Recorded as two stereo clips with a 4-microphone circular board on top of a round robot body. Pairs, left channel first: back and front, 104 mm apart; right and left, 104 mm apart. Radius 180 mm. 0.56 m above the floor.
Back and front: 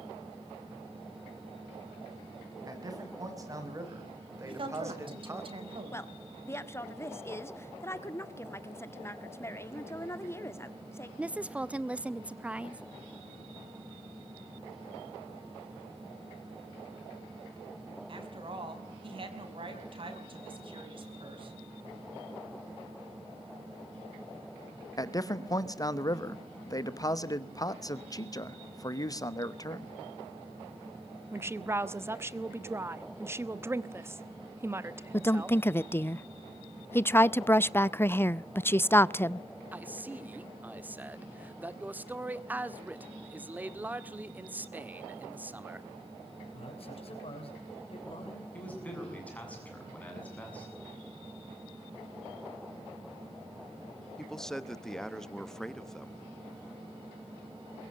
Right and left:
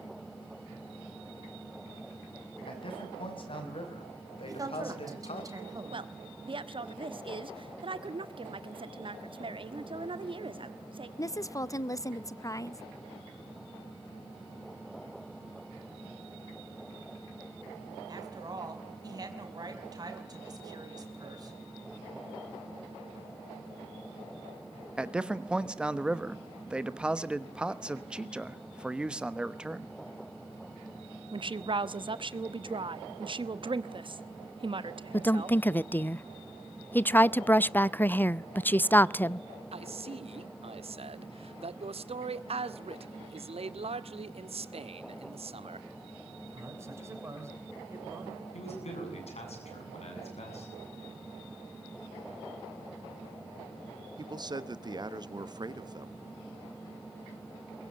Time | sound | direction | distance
2.7 | a man speaking | 55° right | 6 m
4.5 | a woman speaking | 35° left | 5 m
5.9 | a woman speaking | 115° left | 1.9 m
11.2 | a woman speaking | 70° right | 0.9 m
18.1 | a woman speaking | 35° left | 4.5 m
25.0 | a man speaking | 165° left | 1.5 m
31.3 | a woman speaking | 65° left | 1.4 m
35.1 | a woman speaking | 140° right | 0.6 m
39.7 | a man speaking | 75° left | 1.6 m
46.5 | a man speaking | 155° left | 6 m
48.5 | a man speaking | 105° right | 7 m
54.2 | a man speaking | 95° left | 1.6 m